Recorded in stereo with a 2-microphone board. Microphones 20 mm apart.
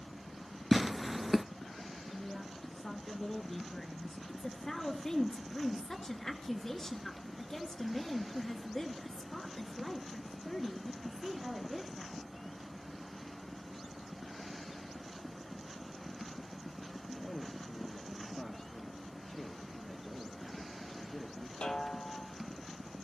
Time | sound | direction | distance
0.7 | tearing paper | 10° right (ahead or behind) | 0.5 m
2.1 | a woman speaking | 5° left (ahead or behind) | 1.4 m
4.3 | a woman speaking | 30° left (ahead or behind) | 1.9 m
11.0 | a woman speaking | 35° right (ahead or behind) | 2.5 m
17.1 | a man speaking | 50° left (ahead or behind) | 2 m
21.6 | a snare drum | 65° left (ahead or behind) | 1.2 m